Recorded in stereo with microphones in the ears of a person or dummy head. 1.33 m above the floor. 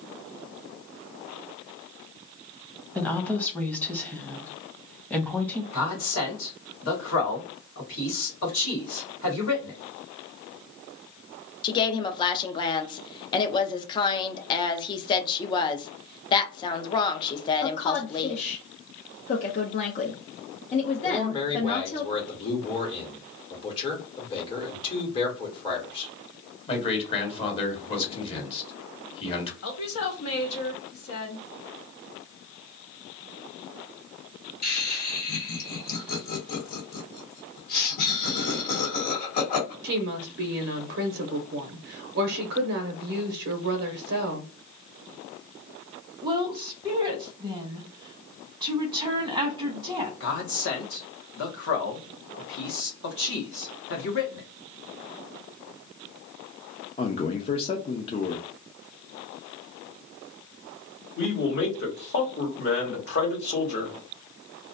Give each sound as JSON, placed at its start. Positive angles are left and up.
{"t": 3.0, "sound": "a woman speaking", "side_deg": 10, "distance_m": 0.7}
{"t": 5.7, "sound": "a man speaking", "side_deg": 80, "distance_m": 1.4}
{"t": 11.6, "sound": "a woman speaking", "side_deg": 25, "distance_m": 0.5}
{"t": 17.6, "sound": "a woman speaking", "side_deg": 35, "distance_m": 0.5}
{"t": 21.0, "sound": "a man speaking", "side_deg": 25, "distance_m": 1.0}
{"t": 26.7, "sound": "a man speaking", "side_deg": 30, "distance_m": 1.2}
{"t": 29.6, "sound": "a woman speaking", "side_deg": 80, "distance_m": 1.2}
{"t": 34.6, "sound": "laughter", "side_deg": 55, "distance_m": 1.0}
{"t": 39.8, "sound": "a woman speaking", "side_deg": -65, "distance_m": 0.6}
{"t": 46.2, "sound": "a woman speaking", "side_deg": -10, "distance_m": 0.6}
{"t": 50.2, "sound": "a man speaking", "side_deg": 60, "distance_m": 0.9}
{"t": 57.0, "sound": "a man speaking", "side_deg": 30, "distance_m": 0.5}
{"t": 61.2, "sound": "a man speaking", "side_deg": 50, "distance_m": 1.3}